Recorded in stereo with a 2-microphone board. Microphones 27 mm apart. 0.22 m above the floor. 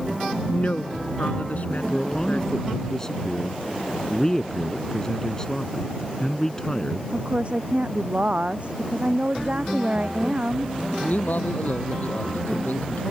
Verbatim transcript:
No. Part of this matter upon footnote disappeared, reappeared presenting sloppy, and retired. Of course I can't be lost, because I know exactly where I am. Can you bother alone with the offer to bring control?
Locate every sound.
0.5 s a woman speaking: 60° left (ahead or behind)
1.9 s a man speaking: 20° left (ahead or behind)
7.1 s a woman speaking: 40° right (ahead or behind)
11.0 s a man speaking: 75° left (ahead or behind)